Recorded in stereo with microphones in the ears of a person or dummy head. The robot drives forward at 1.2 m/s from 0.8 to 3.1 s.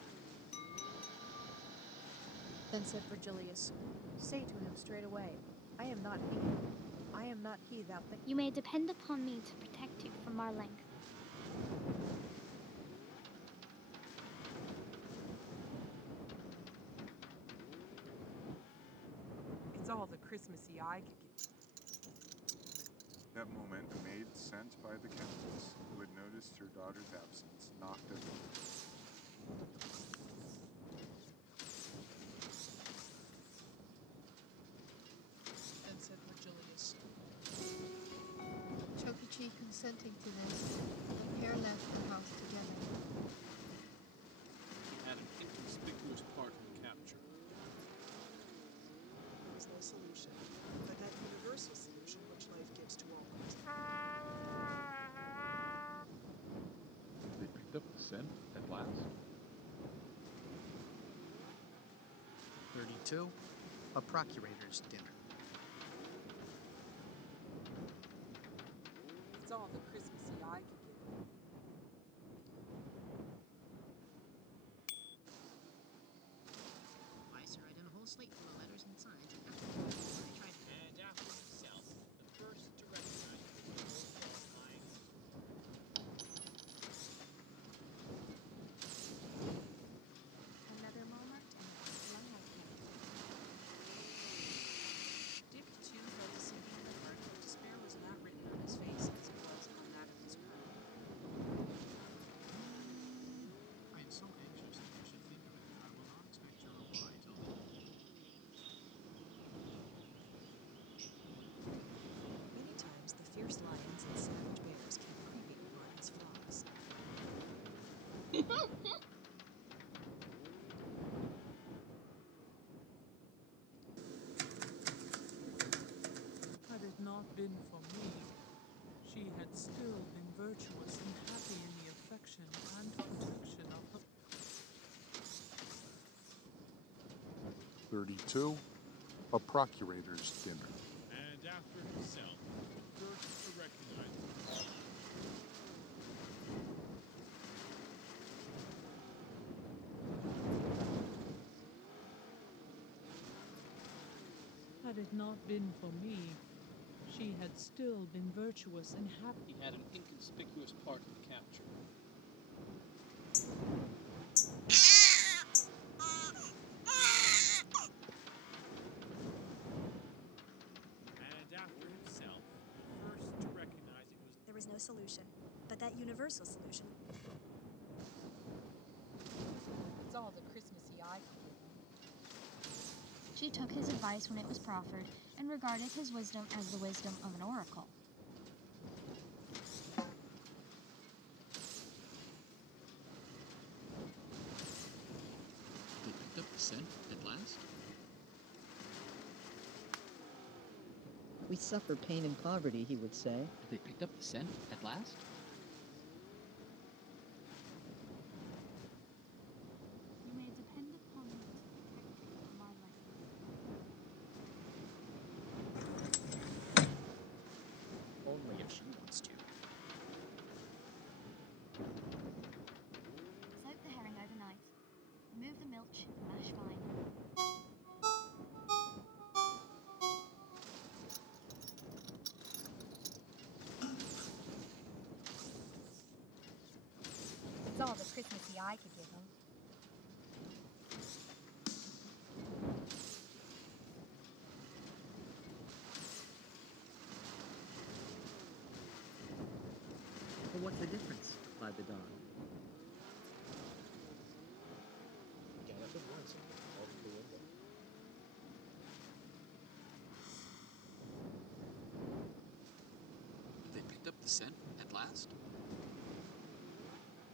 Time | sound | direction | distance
0.5 | a clink | 35° left (ahead or behind) | ?
2.7 | a woman speaking | 20° right (ahead or behind) | ?
8.3 | a woman speaking | 5° left (ahead or behind) | ?
19.7 | a woman speaking | 15° right (ahead or behind) | ?
21.4 | keys jangling | 55° right (ahead or behind) | ?
23.3 | a man speaking | 15° right (ahead or behind) | ?
30.1 | crushing | 85° left | ?
35.9 | a woman speaking | 70° right (ahead or behind) | ?
37.6 | a piano | 45° left (ahead or behind) | ?
39.0 | a woman speaking | 80° left | ?
44.9 | a man speaking | 65° right (ahead or behind) | ?
49.4 | a woman speaking | 65° right (ahead or behind) | ?
53.6 | a trumpet | 10° left (ahead or behind) | ?
57.3 | a man speaking | 10° right (ahead or behind) | ?
62.7 | a man speaking | 70° left (ahead or behind) | ?
69.4 | a woman speaking | 25° right (ahead or behind) | ?
74.9 | a bicycle bell | 55° left (ahead or behind) | ?
77.3 | a man speaking | 60° right (ahead or behind) | ?
80.7 | a man speaking | 55° right (ahead or behind) | ?
86.0 | a dropped coin | 30° right (ahead or behind) | ?
90.7 | a woman speaking | 70° left (ahead or behind) | ?
93.8 | a hiss | 65° left (ahead or behind) | ?
95.5 | a woman speaking | 75° left (ahead or behind) | ?
102.5 | a phone buzzing | 75° right (ahead or behind) | ?
103.9 | a man speaking | 85° left | ?
106.5 | a bird | 35° right (ahead or behind) | ?
112.5 | a woman speaking | 70° right (ahead or behind) | ?
118.3 | a giggle | 40° right (ahead or behind) | ?
124.0 | typing on a keyboard | 55° right (ahead or behind) | ?
126.7 | a woman speaking | 65° left (ahead or behind) | ?
133.0 | a snare drum | 10° right (ahead or behind) | ?
137.9 | a man speaking | 25° left (ahead or behind) | ?
141.1 | a man speaking | 45° left (ahead or behind) | ?
144.4 | a piano | 45° left (ahead or behind) | ?
154.8 | a woman speaking | 50° left (ahead or behind) | ?
159.5 | a man speaking | 30° left (ahead or behind) | ?
163.3 | hammering | 50° left (ahead or behind) | ?
164.7 | a baby crying | 60° right (ahead or behind) | ?
168.1 | a zipper | 20° right (ahead or behind) | ?
171.2 | a man speaking | 55° left (ahead or behind) | ?
174.5 | a woman speaking | 75° left (ahead or behind) | ?
177.0 | a thud | centre (ahead or behind) | ?
180.0 | a woman speaking | 20° right (ahead or behind) | ?
183.4 | a woman speaking | 20° right (ahead or behind) | ?
190.0 | a snare drum | 20° left (ahead or behind) | ?
196.0 | a man speaking | 45° right (ahead or behind) | ?
199.9 | crushing | 55° right (ahead or behind) | ?
201.5 | a man speaking | 35° right (ahead or behind) | ?
203.6 | a man speaking | centre (ahead or behind) | ?
210.2 | a woman speaking | 15° right (ahead or behind) | ?
215.8 | a sliding door | 55° left (ahead or behind) | ?
218.2 | a man speaking | 65° right (ahead or behind) | ?
223.6 | a woman speaking | 10° right (ahead or behind) | ?
227.4 | a ringtone | 65° right (ahead or behind) | ?
231.1 | keys jangling | 20° right (ahead or behind) | ?
233.8 | a splash | 90° left | ?
237.7 | a woman speaking | 15° right (ahead or behind) | ?
241.7 | a snare drum | 80° left | ?
250.5 | a man speaking | 15° left (ahead or behind) | ?
255.6 | a man speaking | 45° right (ahead or behind) | ?
260.0 | a whoosh | 70° left (ahead or behind) | ?
263.6 | a man speaking | 90° right | ?